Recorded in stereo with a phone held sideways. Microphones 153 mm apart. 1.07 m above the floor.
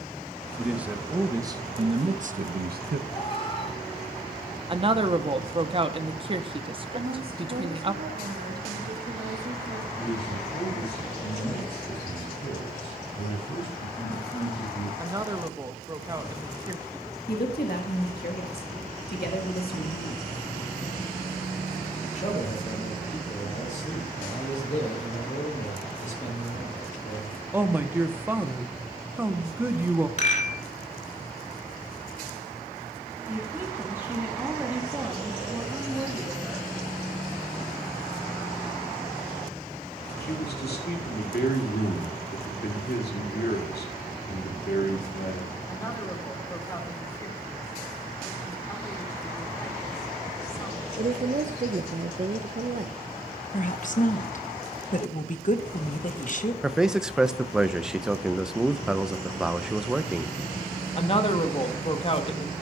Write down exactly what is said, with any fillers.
It is that Otis, in the midst of these tips. Another revolt broke out in the Kirche district between the upper. It is that Otis, in the midst of these tips, when the first Another revolt broke out in the Kirche. He looked about him curiously, together with his student. Trouble with them that people were all asleep, and I was there in the early morning to spend the night. Oh, my dear father, how good you are. The acquaintance she had already formed were unworthy of her. She was to sleep in the very room that had been his in years, in the very bed. Another revolt broke out in the Kirche. It is the most dignified thing to come life. Perhaps not, but it will be good for me that he should. Her face expressed the pleasure she took in the smooth petals of the flower she was working. Another revolt broke out in the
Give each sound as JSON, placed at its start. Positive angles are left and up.
{"t": 0.6, "sound": "a man speaking", "side_deg": -5, "distance_m": 1.1}
{"t": 3.1, "sound": "a cat meowing", "side_deg": 35, "distance_m": 2.5}
{"t": 4.7, "sound": "a woman speaking", "side_deg": -35, "distance_m": 0.8}
{"t": 6.9, "sound": "a woman speaking", "side_deg": -70, "distance_m": 1.6}
{"t": 10.0, "sound": "a man speaking", "side_deg": 35, "distance_m": 6.0}
{"t": 15.0, "sound": "a woman speaking", "side_deg": -20, "distance_m": 1.0}
{"t": 17.3, "sound": "a woman speaking", "side_deg": 75, "distance_m": 1.7}
{"t": 22.1, "sound": "a man speaking", "side_deg": 45, "distance_m": 2.5}
{"t": 27.5, "sound": "a man speaking", "side_deg": -15, "distance_m": 0.9}
{"t": 30.2, "sound": "a rattle", "side_deg": 50, "distance_m": 1.8}
{"t": 33.3, "sound": "a woman speaking", "side_deg": -15, "distance_m": 1.7}
{"t": 40.2, "sound": "a man speaking", "side_deg": 80, "distance_m": 2.0}
{"t": 45.7, "sound": "a woman speaking", "side_deg": 20, "distance_m": 3.5}
{"t": 51.0, "sound": "a woman speaking", "side_deg": -50, "distance_m": 0.5}
{"t": 53.5, "sound": "a woman speaking", "side_deg": 55, "distance_m": 1.0}
{"t": 56.6, "sound": "a man speaking", "side_deg": -5, "distance_m": 0.6}
{"t": 61.0, "sound": "a woman speaking", "side_deg": 35, "distance_m": 1.1}